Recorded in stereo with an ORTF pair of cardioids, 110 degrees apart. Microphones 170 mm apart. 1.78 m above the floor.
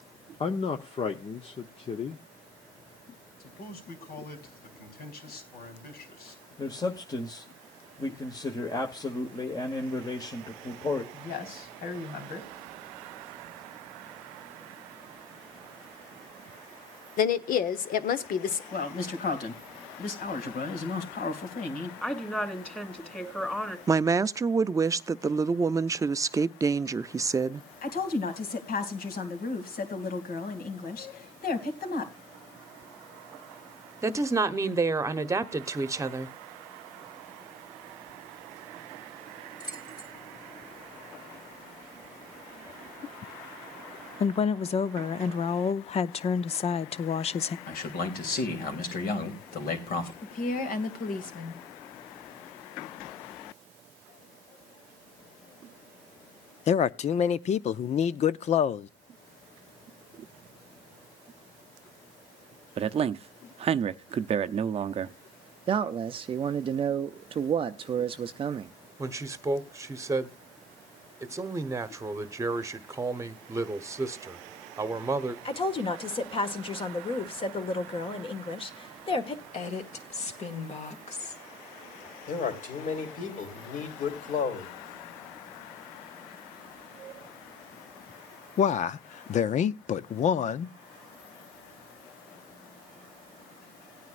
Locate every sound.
0.4 s a man speaking: 35° left, 0.9 m
3.4 s a man speaking: 65° left, 4 m
6.6 s a man speaking: 25° left, 1.5 m
11.1 s a man speaking: 70° left, 4.5 m
17.2 s a woman speaking: 55° left, 1.2 m
18.7 s a man speaking: 60° left, 3 m
22.0 s a woman speaking: 5° left, 3 m
23.9 s a woman speaking: 20° right, 0.5 m
27.8 s a woman speaking: 60° left, 3 m
34.0 s a woman speaking: 20° right, 1.1 m
39.6 s keys jangling: 25° left, 3 m
44.2 s a woman speaking: 40° left, 0.7 m
47.7 s a man speaking: 60° left, 3 m
50.2 s a woman speaking: 55° left, 2.5 m
56.7 s a man speaking: 40° left, 0.5 m
62.8 s a man speaking: 40° right, 0.6 m
65.7 s a man speaking: 35° right, 0.5 m
69.0 s a man speaking: 20° right, 1.1 m
75.5 s a woman speaking: 30° left, 1.7 m
79.5 s a woman speaking: 40° left, 2.5 m
82.3 s a man speaking: 50° left, 3.5 m
88.6 s a man speaking: 45° left, 0.6 m